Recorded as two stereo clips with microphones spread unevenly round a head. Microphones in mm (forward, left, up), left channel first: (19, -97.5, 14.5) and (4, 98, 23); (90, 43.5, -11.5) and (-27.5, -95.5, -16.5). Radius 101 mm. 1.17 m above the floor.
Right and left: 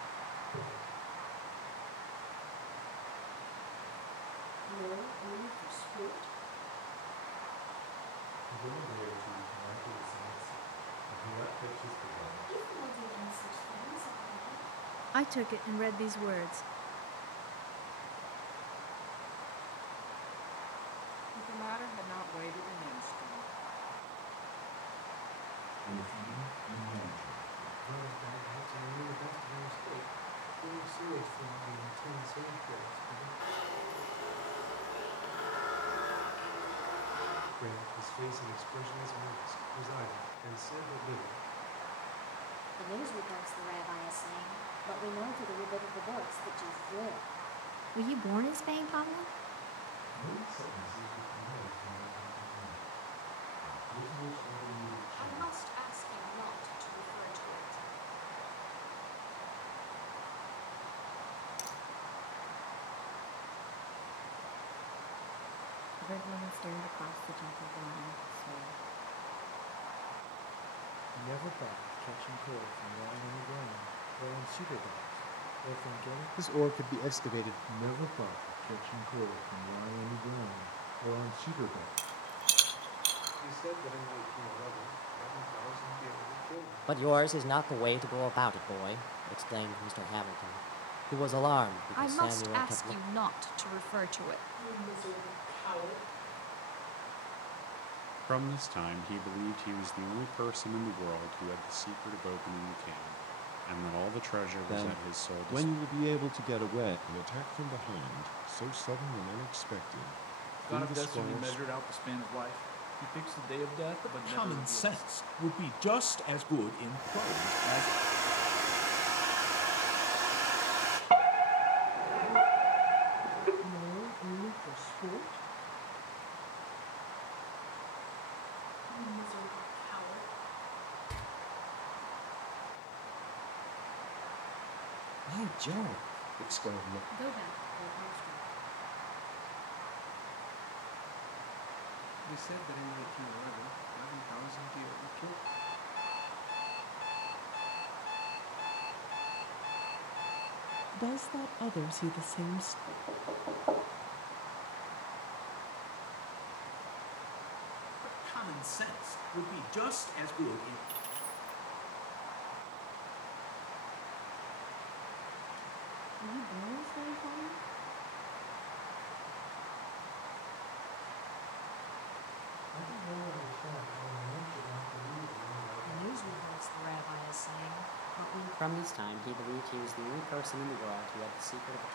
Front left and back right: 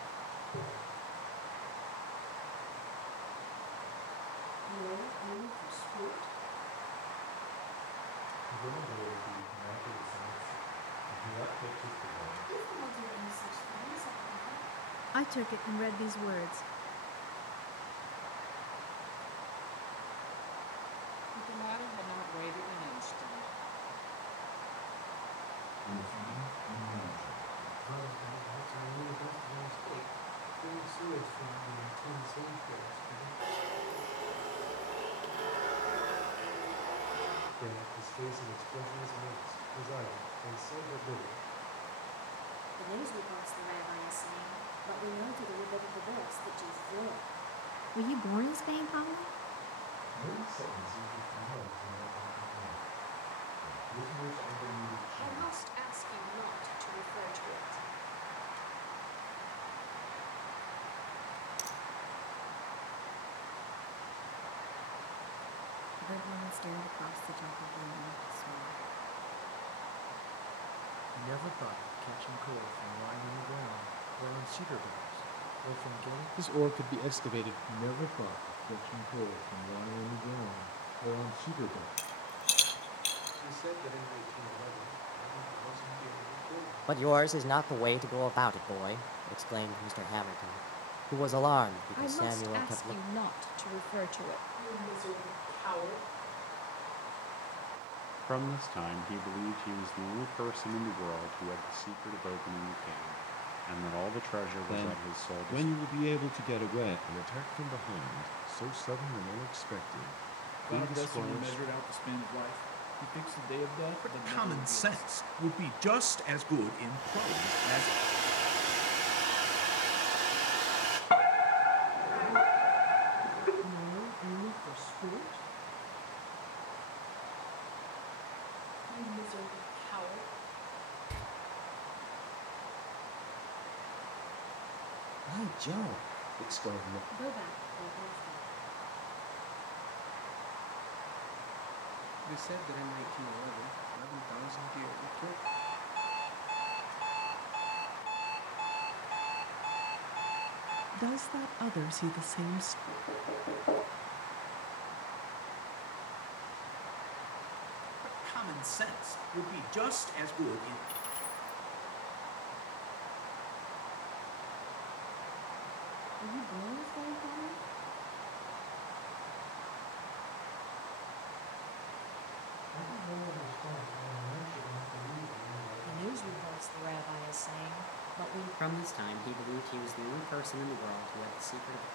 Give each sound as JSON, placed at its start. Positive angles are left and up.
{"t": 0.5, "sound": "tapping", "azimuth_deg": 85, "distance_m": 7.0}
{"t": 4.7, "sound": "a woman speaking", "azimuth_deg": 80, "distance_m": 8.0}
{"t": 8.5, "sound": "a man speaking", "azimuth_deg": 110, "distance_m": 4.5}
{"t": 12.5, "sound": "a woman speaking", "azimuth_deg": -20, "distance_m": 9.0}
{"t": 15.1, "sound": "a woman speaking", "azimuth_deg": 70, "distance_m": 0.6}
{"t": 21.4, "sound": "a woman speaking", "azimuth_deg": -5, "distance_m": 1.8}
{"t": 25.9, "sound": "a man speaking", "azimuth_deg": 0, "distance_m": 9.5}
{"t": 27.8, "sound": "a man speaking", "azimuth_deg": 60, "distance_m": 4.0}
{"t": 33.4, "sound": "a zipper", "azimuth_deg": -85, "distance_m": 3.5}
{"t": 37.6, "sound": "a man speaking", "azimuth_deg": 125, "distance_m": 3.5}
{"t": 42.8, "sound": "a woman speaking", "azimuth_deg": -170, "distance_m": 3.0}
{"t": 48.0, "sound": "a woman speaking", "azimuth_deg": 80, "distance_m": 0.9}
{"t": 50.1, "sound": "a man speaking", "azimuth_deg": -55, "distance_m": 6.0}
{"t": 55.2, "sound": "a woman speaking", "azimuth_deg": -90, "distance_m": 3.0}
{"t": 61.6, "sound": "a finger snap", "azimuth_deg": -75, "distance_m": 2.5}
{"t": 66.0, "sound": "a woman speaking", "azimuth_deg": -170, "distance_m": 1.6}
{"t": 71.2, "sound": "a man speaking", "azimuth_deg": -135, "distance_m": 0.9}
{"t": 76.4, "sound": "a man speaking", "azimuth_deg": -135, "distance_m": 0.5}
{"t": 77.7, "sound": "a man speaking", "azimuth_deg": 85, "distance_m": 1.1}
{"t": 82.0, "sound": "a rattle", "azimuth_deg": 105, "distance_m": 3.0}
{"t": 83.4, "sound": "a man speaking", "azimuth_deg": -170, "distance_m": 4.0}
{"t": 86.9, "sound": "a man speaking", "azimuth_deg": -20, "distance_m": 0.6}
{"t": 92.0, "sound": "a woman speaking", "azimuth_deg": 105, "distance_m": 0.7}
{"t": 94.6, "sound": "a woman speaking", "azimuth_deg": -20, "distance_m": 5.0}
{"t": 98.3, "sound": "a man speaking", "azimuth_deg": 135, "distance_m": 0.8}
{"t": 104.7, "sound": "a man speaking", "azimuth_deg": 40, "distance_m": 0.7}
{"t": 107.1, "sound": "a man speaking", "azimuth_deg": 140, "distance_m": 0.6}
{"t": 110.7, "sound": "a man speaking", "azimuth_deg": 10, "distance_m": 1.4}
{"t": 114.0, "sound": "a man speaking", "azimuth_deg": -140, "distance_m": 0.7}
{"t": 116.9, "sound": "a hair dryer", "azimuth_deg": 170, "distance_m": 3.0}
{"t": 121.1, "sound": "a fire alarm", "azimuth_deg": 45, "distance_m": 2.5}
{"t": 123.6, "sound": "a woman speaking", "azimuth_deg": -145, "distance_m": 1.6}
{"t": 128.9, "sound": "a woman speaking", "azimuth_deg": -70, "distance_m": 3.5}
{"t": 131.1, "sound": "a door slam", "azimuth_deg": -175, "distance_m": 3.0}
{"t": 135.3, "sound": "a man speaking", "azimuth_deg": 160, "distance_m": 1.3}
{"t": 137.1, "sound": "a woman speaking", "azimuth_deg": 130, "distance_m": 2.5}
{"t": 142.2, "sound": "a man speaking", "azimuth_deg": -105, "distance_m": 1.4}
{"t": 145.4, "sound": "an alarm clock", "azimuth_deg": -70, "distance_m": 1.3}
{"t": 150.9, "sound": "a woman speaking", "azimuth_deg": -145, "distance_m": 0.7}
{"t": 152.9, "sound": "knocking", "azimuth_deg": 20, "distance_m": 4.5}
{"t": 158.0, "sound": "a man speaking", "azimuth_deg": -110, "distance_m": 3.0}
{"t": 160.9, "sound": "a dropped coin", "azimuth_deg": 60, "distance_m": 1.5}
{"t": 166.2, "sound": "a woman speaking", "azimuth_deg": 155, "distance_m": 2.5}
{"t": 172.7, "sound": "a man speaking", "azimuth_deg": 0, "distance_m": 7.5}
{"t": 175.8, "sound": "a woman speaking", "azimuth_deg": -80, "distance_m": 1.6}
{"t": 178.6, "sound": "a man speaking", "azimuth_deg": 25, "distance_m": 1.5}